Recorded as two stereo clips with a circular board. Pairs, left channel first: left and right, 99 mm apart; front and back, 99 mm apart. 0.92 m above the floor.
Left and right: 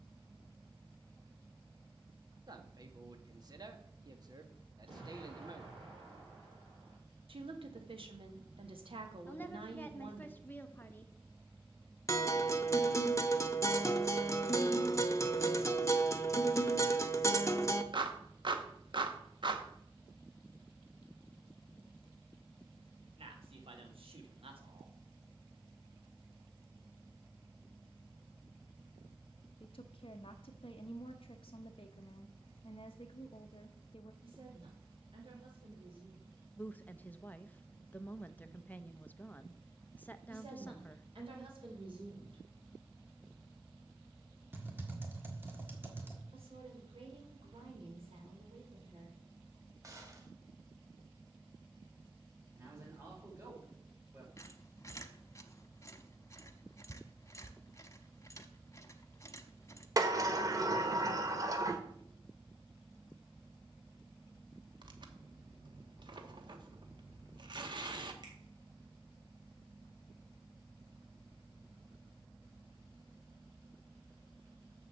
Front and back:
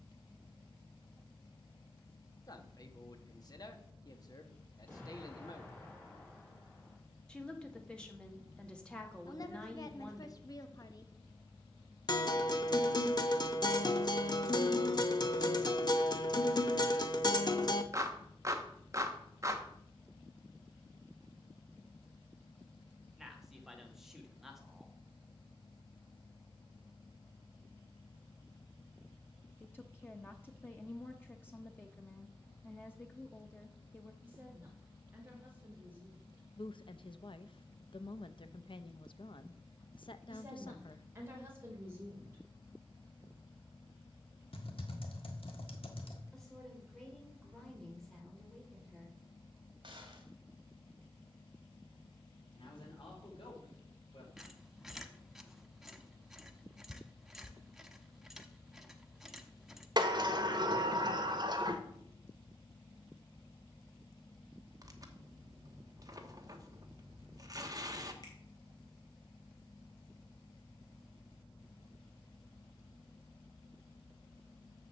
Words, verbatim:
Some people would consider, he observed, that Stalen's a murderer. She looked at the fisherman and his tackle with a naive wonder. I'll never forget my first real party. Now, see if I don't shoot him, that's all. They took care not to play any more tricks on the baker man, and as they grew older, they were said enough, and her husband resumed. Booth and his wife, the moment their companion was gone, sat down to supper, and her husband resumed. A sort of grating, grinding sound awakened her. That was an awful gulp. Well,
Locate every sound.
2.5 s a man speaking: 45° right, 1.3 m
4.9 s an explosion: 75° right, 5 m
7.3 s a woman speaking: 80° right, 1.7 m
9.3 s a woman speaking: 25° left, 1.0 m
12.1 s a guitar: 35° left, 0.8 m
17.9 s a clap: 125° right, 1.0 m
23.2 s a man speaking: 95° right, 1.6 m
29.6 s a woman speaking: 70° left, 0.7 m
34.2 s a woman speaking: 110° right, 1.9 m
36.6 s a woman speaking: 20° left, 0.7 m
40.3 s a woman speaking: 115° right, 4 m
44.5 s typing on a keyboard: 20° right, 1.7 m
46.3 s a woman speaking: 85° right, 3.5 m
49.8 s a gunshot: 145° right, 2 m
52.5 s a man speaking: 30° right, 4.5 m
54.4 s a squeak: 95° left, 0.9 m
60.0 s a sliding door: 140° right, 1.1 m
64.8 s tearing paper: 130° right, 1.2 m
68.2 s a finger snap: 45° right, 3 m